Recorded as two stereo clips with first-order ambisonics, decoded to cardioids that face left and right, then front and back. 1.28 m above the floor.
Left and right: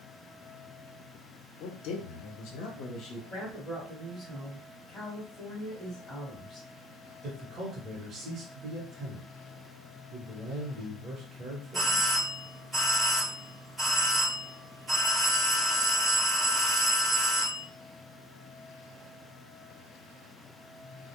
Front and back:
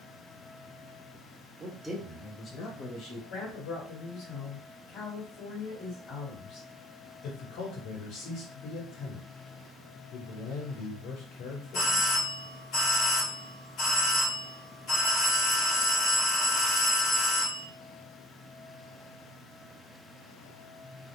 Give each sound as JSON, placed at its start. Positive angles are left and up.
{"t": 1.6, "sound": "a man speaking", "azimuth_deg": 110, "distance_m": 0.7}
{"t": 3.3, "sound": "a woman speaking", "azimuth_deg": 5, "distance_m": 1.1}
{"t": 7.2, "sound": "a man speaking", "azimuth_deg": -25, "distance_m": 1.1}
{"t": 11.7, "sound": "a doorbell", "azimuth_deg": -5, "distance_m": 1.0}